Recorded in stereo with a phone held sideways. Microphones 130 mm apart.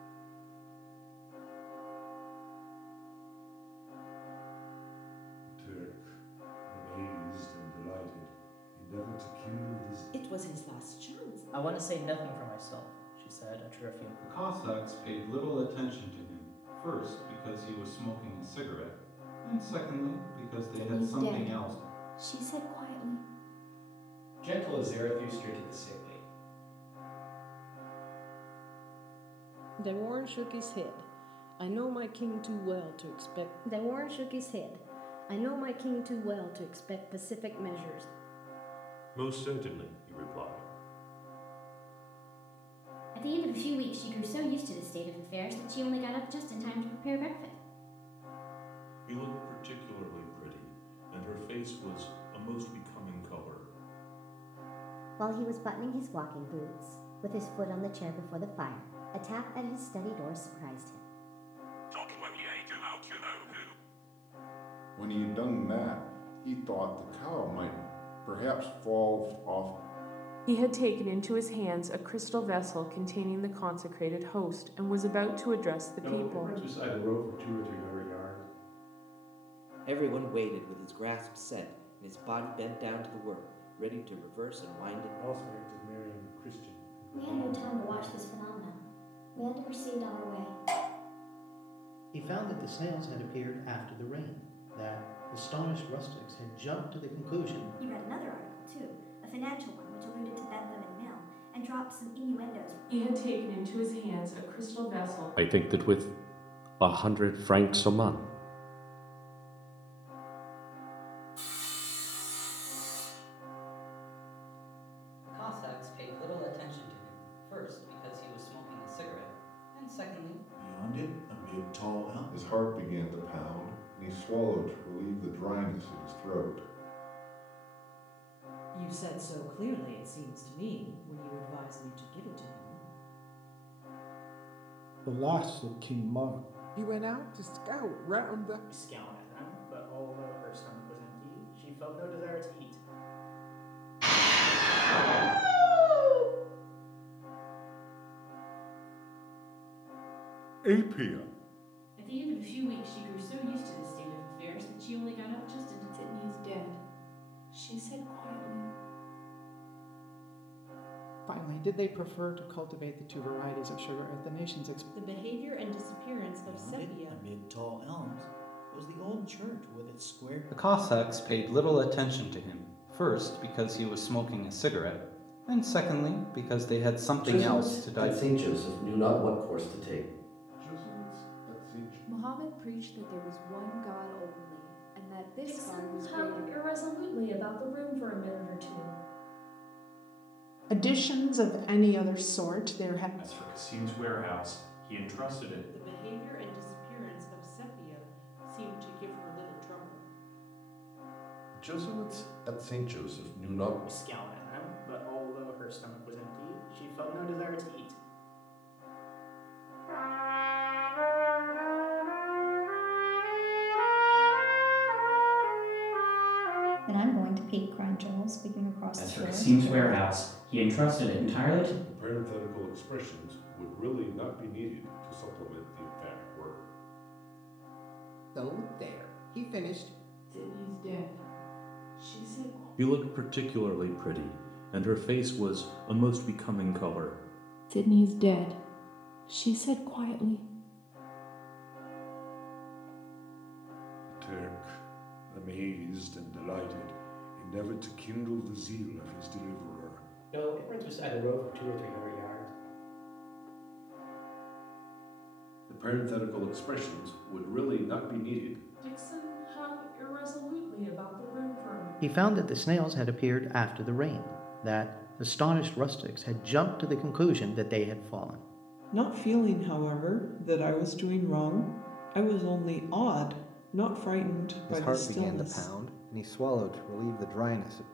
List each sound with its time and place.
5.5 s a man speaking: 30° left (ahead or behind), 6 m
10.1 s a woman speaking: 50° left (ahead or behind), 1.7 m
11.5 s a man speaking: 20° left (ahead or behind), 1.5 m
14.2 s a man speaking: 50° left (ahead or behind), 6 m
20.8 s a woman speaking: 30° left (ahead or behind), 1.6 m
24.4 s a man speaking: 55° left (ahead or behind), 4.5 m
29.8 s a woman speaking: 40° right (ahead or behind), 0.6 m
33.6 s a woman speaking: 15° right (ahead or behind), 0.6 m
39.1 s a man speaking: 5° left (ahead or behind), 2.0 m
43.1 s a woman speaking: 20° left (ahead or behind), 1.6 m
49.1 s a man speaking: 70° left (ahead or behind), 3 m
55.2 s a woman speaking: 20° right (ahead or behind), 0.6 m
61.9 s whispering: 15° right (ahead or behind), 0.6 m
65.0 s a man speaking: 45° left (ahead or behind), 1.7 m
70.5 s a woman speaking: 25° right (ahead or behind), 0.6 m
76.0 s a man speaking: 50° left (ahead or behind), 6 m
79.9 s a man speaking: 55° right (ahead or behind), 1.1 m
85.2 s a man speaking: 20° left (ahead or behind), 1.5 m
87.1 s a woman speaking: 50° left (ahead or behind), 2.5 m
90.7 s dripping: 30° left (ahead or behind), 6 m
92.1 s a man speaking: 80° left, 2 m
97.8 s a woman speaking: 10° right (ahead or behind), 1.9 m
102.9 s a woman speaking: 40° left (ahead or behind), 5.5 m
105.4 s a man speaking: 30° right (ahead or behind), 0.5 m
111.4 s sawing: 50° left (ahead or behind), 2.5 m
115.3 s a man speaking: 60° left (ahead or behind), 4 m
120.6 s a man speaking: 65° left (ahead or behind), 3.5 m
122.3 s a man speaking: 60° left (ahead or behind), 3.5 m
128.7 s a woman speaking: 50° left (ahead or behind), 1.3 m
135.1 s a man speaking: 35° right (ahead or behind), 0.9 m
136.8 s a woman speaking: 40° right (ahead or behind), 0.5 m
138.7 s a man speaking: 20° left (ahead or behind), 3.5 m
144.0 s a scream: 35° left (ahead or behind), 5.5 m
150.6 s a man speaking: 5° left (ahead or behind), 0.8 m
152.0 s a woman speaking: 55° left (ahead or behind), 6.5 m
155.9 s a woman speaking: 60° left (ahead or behind), 2.5 m
161.3 s a man speaking: 45° left (ahead or behind), 0.9 m
164.9 s a woman speaking: 50° right (ahead or behind), 1.4 m
166.4 s a man speaking: 55° right (ahead or behind), 1.2 m
170.5 s a man speaking: 30° left (ahead or behind), 1.0 m
177.2 s a man speaking: 45° left (ahead or behind), 3.5 m
180.5 s a man speaking: 45° left (ahead or behind), 5 m
182.1 s a woman speaking: 25° right (ahead or behind), 1.3 m
185.4 s a woman speaking: 60° left (ahead or behind), 3.5 m
190.7 s a woman speaking: 35° left (ahead or behind), 1.0 m
193.2 s a man speaking: 35° left (ahead or behind), 6.5 m
195.7 s a woman speaking: 55° left (ahead or behind), 2.5 m
201.5 s a man speaking: 5° right (ahead or behind), 2.0 m
203.9 s a man speaking: 45° left (ahead or behind), 2.5 m
209.9 s a trumpet: 35° left (ahead or behind), 1.9 m
216.9 s a woman speaking: 55° right (ahead or behind), 1.5 m
219.0 s a man speaking: 55° left (ahead or behind), 3.5 m
221.9 s a man speaking: 65° left (ahead or behind), 4.5 m
228.3 s a man speaking: 35° right (ahead or behind), 1.0 m
230.3 s a woman speaking: 30° left (ahead or behind), 3.5 m
232.8 s a man speaking: 30° right (ahead or behind), 0.7 m
237.7 s a woman speaking: 45° left (ahead or behind), 0.5 m
244.1 s a man speaking: 10° right (ahead or behind), 1.3 m
250.3 s a man speaking: 70° left (ahead or behind), 3.5 m
255.7 s a man speaking: 40° left (ahead or behind), 2 m
258.8 s a woman speaking: 35° left (ahead or behind), 4.5 m
262.0 s a man speaking: 10° right (ahead or behind), 0.6 m
268.9 s a woman speaking: 60° left (ahead or behind), 1.0 m
274.7 s a man speaking: 30° left (ahead or behind), 0.5 m